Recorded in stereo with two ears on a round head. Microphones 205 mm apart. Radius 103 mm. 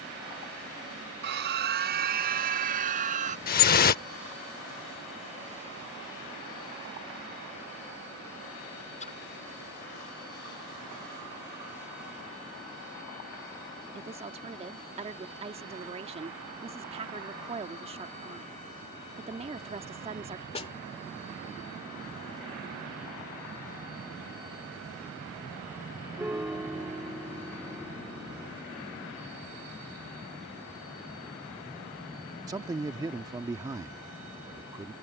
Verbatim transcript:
At this alternative, uttered with icy deliberation, Missus Packard recoiled with a sharp cry. But the mayor thrust a sudden sarcasm. Something had hit him from behind, but it couldn't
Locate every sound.
1.2 s a scream: 50° right (ahead or behind); by 3.4 s 35° right (ahead or behind)
3.5 s dripping: 40° left (ahead or behind)
9.0 s a splash: 30° left (ahead or behind)
13.9 s a woman speaking: 25° right (ahead or behind)
20.6 s a snare drum: 25° left (ahead or behind)
26.2 s a piano: 10° right (ahead or behind)
32.5 s a man speaking: 15° right (ahead or behind)